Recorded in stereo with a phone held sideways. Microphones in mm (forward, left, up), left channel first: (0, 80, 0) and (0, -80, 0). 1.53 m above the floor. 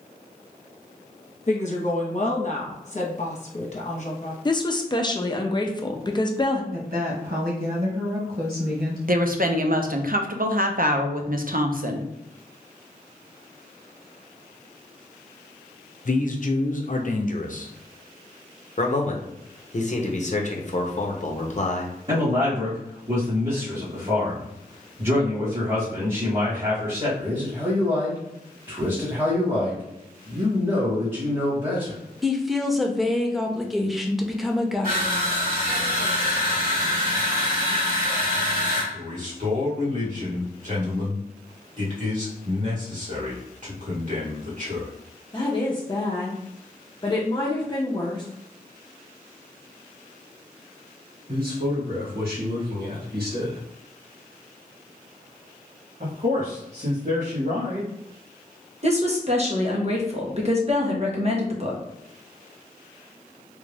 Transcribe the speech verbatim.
Things are going well now, said Bossuet to Enjolras. This was specially ungrateful, because Belle... At that, Polly gathered her up close and began to... They were spending a most uncomfortable half hour with Miss Thompson. These Jews are dangerous. For a moment, he seemed to be searching for a formidable reply. Emma Ladbruk was the mistress of the farm. Joining with her husband, she might have her set. Raise it how you like, twist it how you like. You know that you know better. He feels a vague obligation to become a governor. To restore religion, gentlemen, it is necessary to condemn the church. That is bad, but it might have been worse. Whose photograph was she looking at, he said. Of course, since there she lied. This was specially ungrateful, because Belle had recommended the book.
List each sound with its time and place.
1.5 s a woman speaking: 50° left (ahead or behind), 1.1 m
4.5 s a woman speaking: 30° left (ahead or behind), 0.6 m
6.7 s a woman speaking: 75° right (ahead or behind), 1.6 m
9.1 s a woman speaking: 60° right (ahead or behind), 0.5 m
16.1 s a man speaking: 55° left (ahead or behind), 0.6 m
18.8 s a man speaking: 50° left (ahead or behind), 0.8 m
22.1 s a man speaking: 35° right (ahead or behind), 1.4 m
27.2 s a man speaking: 30° right (ahead or behind), 1.3 m
32.2 s a woman speaking: centre (ahead or behind), 0.6 m
34.8 s crushing: 65° right (ahead or behind), 1.8 m
38.9 s a man speaking: 55° right (ahead or behind), 1.9 m
45.3 s a woman speaking: 30° left (ahead or behind), 0.7 m
51.3 s a man speaking: 80° right, 2 m
56.0 s a man speaking: 55° right (ahead or behind), 1.3 m
58.8 s a woman speaking: 40° right (ahead or behind), 1.0 m